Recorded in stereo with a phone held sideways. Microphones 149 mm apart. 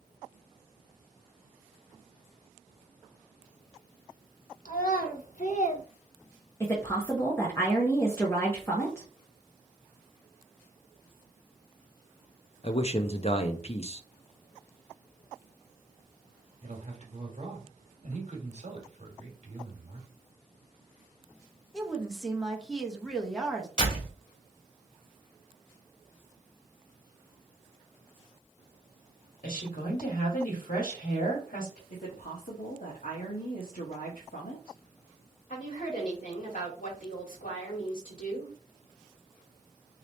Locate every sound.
4.7 s a child speaking: 70° left (ahead or behind), 1.2 m; by 5.8 s 50° left (ahead or behind), 0.6 m
6.6 s a woman speaking: 15° left (ahead or behind), 0.8 m
12.6 s a man speaking: 45° left (ahead or behind), 0.5 m
16.6 s a man speaking: 50° right (ahead or behind), 1.4 m
21.7 s a woman speaking: centre (ahead or behind), 0.8 m
23.8 s a door slam: 35° left (ahead or behind), 1.6 m
29.4 s a woman speaking: 70° left (ahead or behind), 1.4 m
31.9 s a woman speaking: 70° left (ahead or behind), 1.1 m
35.5 s a woman speaking: 65° left (ahead or behind), 1.7 m